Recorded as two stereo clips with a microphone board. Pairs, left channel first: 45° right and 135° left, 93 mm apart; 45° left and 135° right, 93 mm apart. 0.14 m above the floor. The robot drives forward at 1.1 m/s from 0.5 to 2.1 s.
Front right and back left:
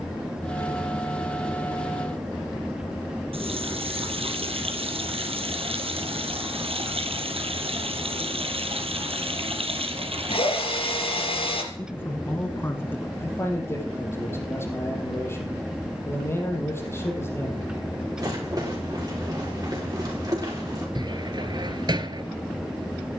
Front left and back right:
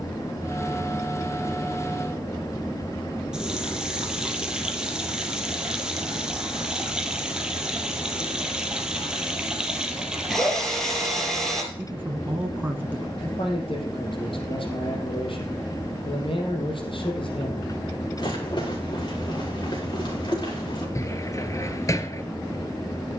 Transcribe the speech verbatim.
Find it difficult to express my admiration for the manner in which the ship is done.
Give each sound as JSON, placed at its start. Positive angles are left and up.
{"t": 3.3, "sound": "a running tap", "azimuth_deg": 145, "distance_m": 2.0}
{"t": 10.3, "sound": "a drill", "azimuth_deg": -40, "distance_m": 4.0}
{"t": 11.7, "sound": "a woman speaking", "azimuth_deg": -90, "distance_m": 1.2}
{"t": 13.2, "sound": "a man speaking", "azimuth_deg": 20, "distance_m": 4.5}
{"t": 18.2, "sound": "a rattle", "azimuth_deg": 85, "distance_m": 6.5}
{"t": 20.9, "sound": "a cupboard door", "azimuth_deg": 100, "distance_m": 0.9}